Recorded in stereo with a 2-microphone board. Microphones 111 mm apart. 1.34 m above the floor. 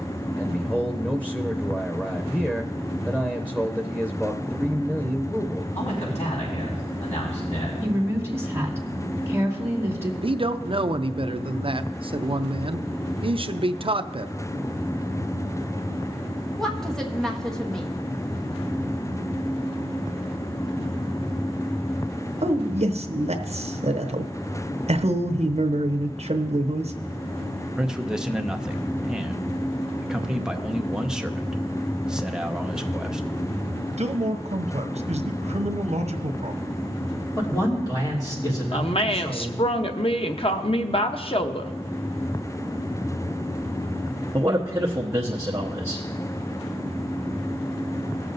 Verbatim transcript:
And behold, no sooner do I arrive here than I am told that he has bought three million rubles. Oh, and Kotanin, announced Ned. He removed his hat, carefully lifted... He don't know any better than that, said one man. He should be taught better. What does it matter to me? Oh, yes, let's, said Ethel. Ethel, he murmured in a trembling voice. Prince would listen to nothing, and, accompanied by only one servant, set out on his quest. Still more complex is the criminological problem. But one glance is enough. A man sprung at me and caught me by the shoulder. But what a pitiful business it all is.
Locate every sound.
0.4 s a man speaking: 10° left (ahead or behind), 0.6 m
5.8 s a man speaking: 85° left, 5 m
7.8 s a woman speaking: 20° right (ahead or behind), 2 m
10.2 s a man speaking: 55° right (ahead or behind), 0.5 m
16.6 s a woman speaking: 5° left (ahead or behind), 1.4 m
22.4 s a man speaking: 75° right (ahead or behind), 0.8 m
27.8 s a man speaking: 5° right (ahead or behind), 0.7 m
34.0 s a man speaking: 75° right (ahead or behind), 0.9 m
37.4 s a man speaking: 35° left (ahead or behind), 2.5 m
38.7 s a woman speaking: 55° left (ahead or behind), 0.7 m
44.3 s a man speaking: 20° right (ahead or behind), 1.0 m